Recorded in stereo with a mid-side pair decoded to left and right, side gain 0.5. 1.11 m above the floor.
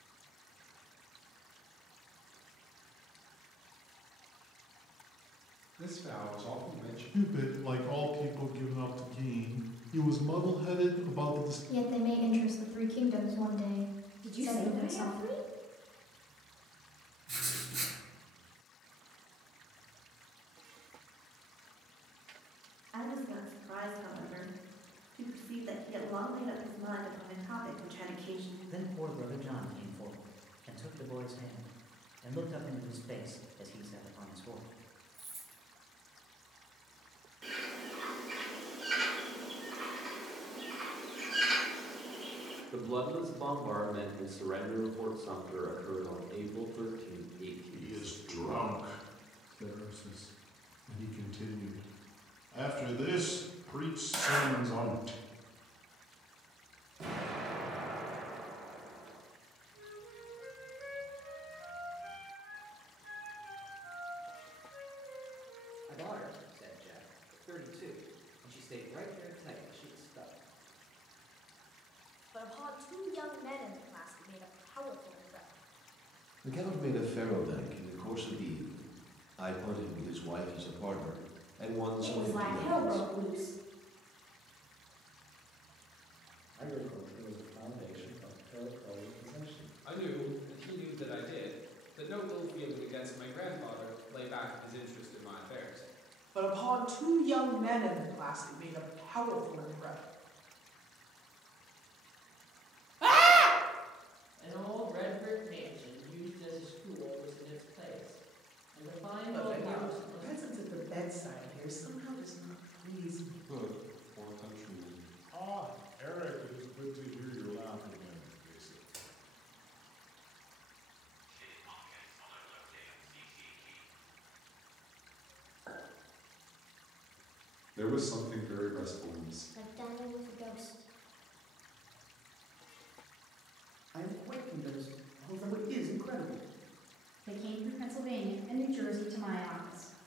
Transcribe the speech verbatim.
This vow is often mentioned. Cupid, like all people given up to gain, he was muddle-headed about the... Yet they may interest the three kingdoms one day. Did you say that I have three? I was not surprised, however, to perceive that he had long made up his mind upon a topic which had occasion. Then poor Brother John came forward, and took the boy's hand, and looked up into his face as he sat upon his horse. The bloodless bombardment and surrender of Fort Sumter occurred on April thirteenth, eighteen sixty. He is drunk, said Ursus, and he continued. After this, preach sermons on it. My daughter, said Jack, thirty-two, and she stayed right there tight as she was stuck. But upon two young men in the class who made a powerful effect. The Count made a faro bank in the course of the evening. I parted with his wife as a partner, and won some empty like hell broke loose. Agriculture was the foundation of territorial possession. I knew, and he knew that I did, that no ill feeling against my grandfather lay back his interest in my affairs. But upon two young men in the class it made a powerful impression. An old red brick mansion used as a school was in its place, and the fine old house. The presence at the bedside here somehow does not please me. Good for a countryman. Ah, Eric, it is good to hear you laugh again, Jason. There was something very restful in this. Like dining with a ghost. I am quite convinced, although it is incredible. They came through Pennsylvania and New Jersey to my office.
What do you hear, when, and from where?
5.8 s a man speaking: 40° right, 1.2 m
7.1 s a man speaking: 20° left, 0.6 m
11.7 s a woman speaking: 65° left, 0.7 m
14.2 s a woman speaking: 30° right, 1.2 m
17.3 s writing: 65° right, 1.2 m
22.9 s a woman speaking: 65° right, 0.8 m
28.7 s a man speaking: 15° right, 0.6 m
35.1 s keys jangling: 50° right, 0.9 m
37.4 s a bird: 25° right, 0.7 m
42.7 s a man speaking: 40° right, 0.7 m
47.7 s a man speaking: 5° right, 0.8 m
54.1 s a zipper: 30° right, 1.0 m
57.0 s an explosion: 55° right, 0.7 m
59.7 s a flute: 65° right, 1.0 m
65.9 s a man speaking: 25° right, 0.5 m
72.3 s a woman speaking: 15° left, 0.5 m
76.4 s a man speaking: 5° right, 0.7 m
82.0 s a woman speaking: 65° right, 1.0 m
86.5 s a man speaking: 25° right, 0.8 m
89.8 s a man speaking: 70° left, 0.6 m
96.3 s a woman speaking: 55° right, 0.7 m
103.0 s a scream: 50° right, 0.5 m
104.4 s a woman speaking: 30° right, 1.2 m
109.3 s a woman speaking: 25° right, 0.9 m
113.5 s a man speaking: 5° right, 0.7 m
115.3 s a man speaking: 10° left, 0.6 m
118.9 s a crack: 30° right, 1.1 m
121.3 s whispering: 50° right, 0.8 m
125.7 s a clink: 50° right, 1.1 m
127.8 s a man speaking: 15° right, 0.9 m
129.6 s a woman speaking: 25° left, 0.6 m
133.9 s a man speaking: 55° right, 0.6 m
137.3 s a woman speaking: 35° right, 1.2 m